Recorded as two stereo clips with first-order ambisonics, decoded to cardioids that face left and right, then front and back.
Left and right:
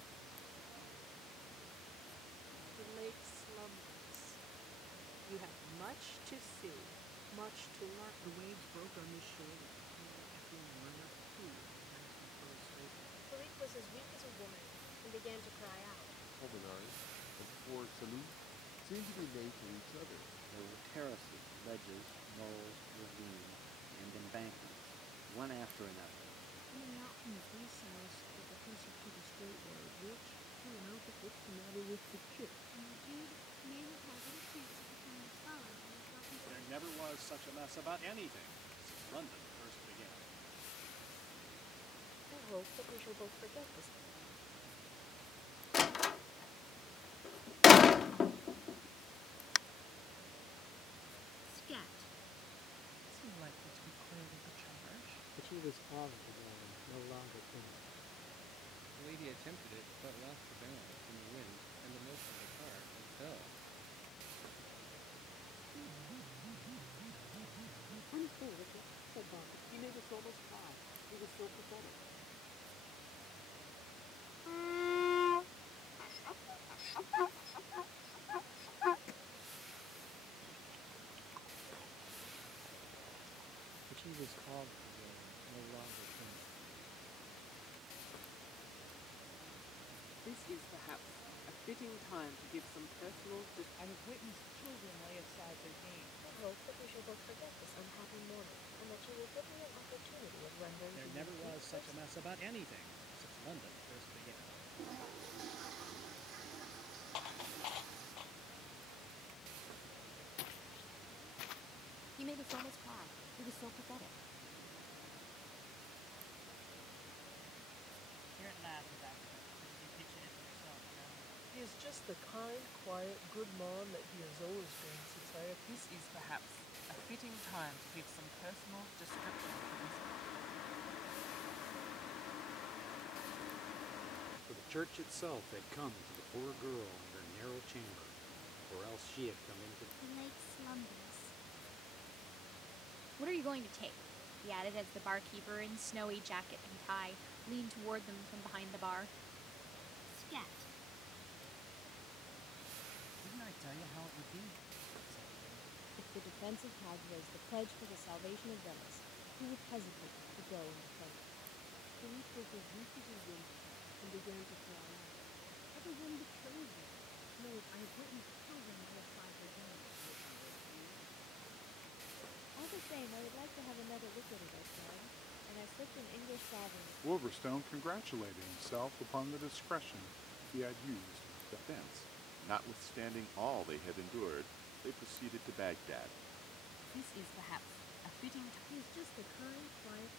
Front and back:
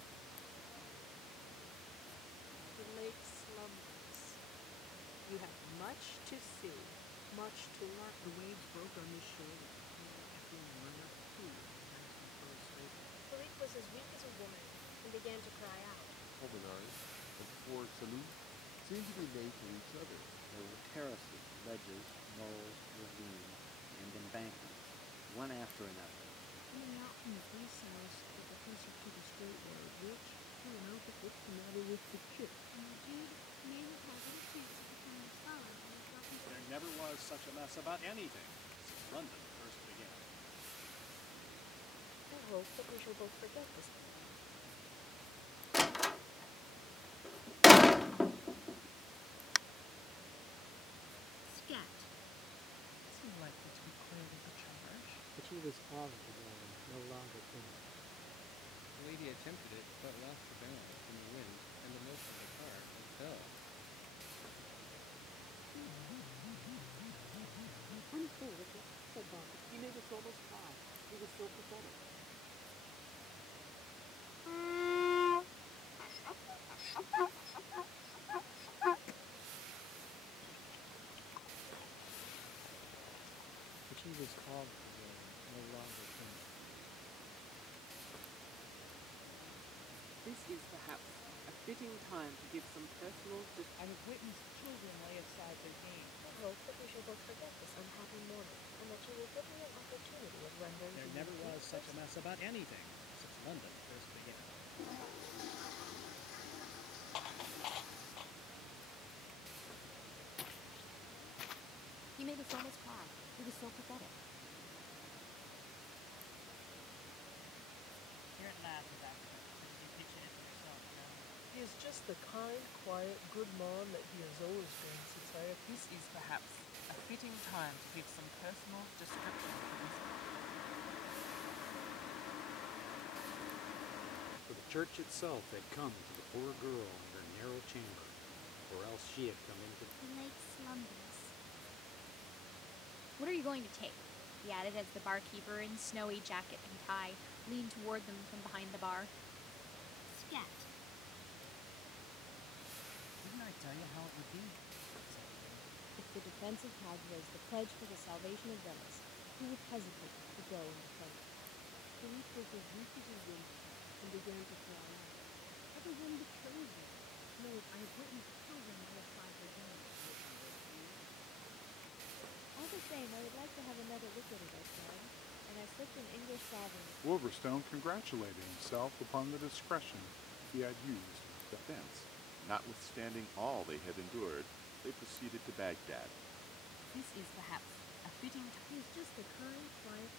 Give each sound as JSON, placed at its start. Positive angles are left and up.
{"t": 2.8, "sound": "a woman speaking", "azimuth_deg": -35}
{"t": 5.3, "sound": "a woman speaking", "azimuth_deg": -30}
{"t": 8.2, "sound": "a man speaking", "azimuth_deg": -40}
{"t": 13.3, "sound": "a woman speaking", "azimuth_deg": 25}
{"t": 16.4, "sound": "a man speaking", "azimuth_deg": 40}
{"t": 20.5, "sound": "a man speaking", "azimuth_deg": -85}
{"t": 26.7, "sound": "a woman speaking", "azimuth_deg": -5}
{"t": 31.2, "sound": "a man speaking", "azimuth_deg": 0}
{"t": 32.7, "sound": "a woman speaking", "azimuth_deg": 10}
{"t": 36.5, "sound": "a man speaking", "azimuth_deg": -45}
{"t": 42.3, "sound": "a woman speaking", "azimuth_deg": 5}
{"t": 45.7, "sound": "a door slam", "azimuth_deg": 75}
{"t": 51.5, "sound": "a woman speaking", "azimuth_deg": 20}
{"t": 53.0, "sound": "a woman speaking", "azimuth_deg": -25}
{"t": 55.4, "sound": "a man speaking", "azimuth_deg": 105}
{"t": 59.0, "sound": "a man speaking", "azimuth_deg": -30}
{"t": 65.7, "sound": "a piano", "azimuth_deg": -20}
{"t": 68.1, "sound": "a woman speaking", "azimuth_deg": 75}
{"t": 69.7, "sound": "a woman speaking", "azimuth_deg": 120}
{"t": 74.5, "sound": "a shout", "azimuth_deg": 50}
{"t": 79.1, "sound": "hammering", "azimuth_deg": 40}
{"t": 80.4, "sound": "chewing", "azimuth_deg": -20}
{"t": 83.9, "sound": "a man speaking", "azimuth_deg": -40}
{"t": 90.2, "sound": "a woman speaking", "azimuth_deg": 135}
{"t": 93.8, "sound": "a woman speaking", "azimuth_deg": 15}
{"t": 96.2, "sound": "a woman speaking", "azimuth_deg": 45}
{"t": 101.0, "sound": "a man speaking", "azimuth_deg": -20}
{"t": 104.8, "sound": "a toilet flushing", "azimuth_deg": -35}
{"t": 107.2, "sound": "dishes clattering", "azimuth_deg": 45}
{"t": 110.4, "sound": "footsteps", "azimuth_deg": 70}
{"t": 112.2, "sound": "a woman speaking", "azimuth_deg": 25}
{"t": 118.4, "sound": "a man speaking", "azimuth_deg": -10}
{"t": 121.5, "sound": "a woman speaking", "azimuth_deg": -5}
{"t": 125.7, "sound": "a woman speaking", "azimuth_deg": 0}
{"t": 129.1, "sound": "boiling", "azimuth_deg": 45}
{"t": 134.5, "sound": "a man speaking", "azimuth_deg": -5}
{"t": 140.0, "sound": "a woman speaking", "azimuth_deg": 60}
{"t": 143.2, "sound": "a woman speaking", "azimuth_deg": -45}
{"t": 150.1, "sound": "a woman speaking", "azimuth_deg": -15}
{"t": 153.2, "sound": "a man speaking", "azimuth_deg": -5}
{"t": 156.0, "sound": "a woman speaking", "azimuth_deg": 45}
{"t": 162.0, "sound": "a woman speaking", "azimuth_deg": 20}
{"t": 167.7, "sound": "a woman speaking", "azimuth_deg": 50}
{"t": 172.6, "sound": "a woman speaking", "azimuth_deg": 50}
{"t": 177.0, "sound": "a man speaking", "azimuth_deg": 5}
{"t": 181.7, "sound": "a man speaking", "azimuth_deg": -110}
{"t": 186.9, "sound": "a woman speaking", "azimuth_deg": 50}
{"t": 188.7, "sound": "a woman speaking", "azimuth_deg": 45}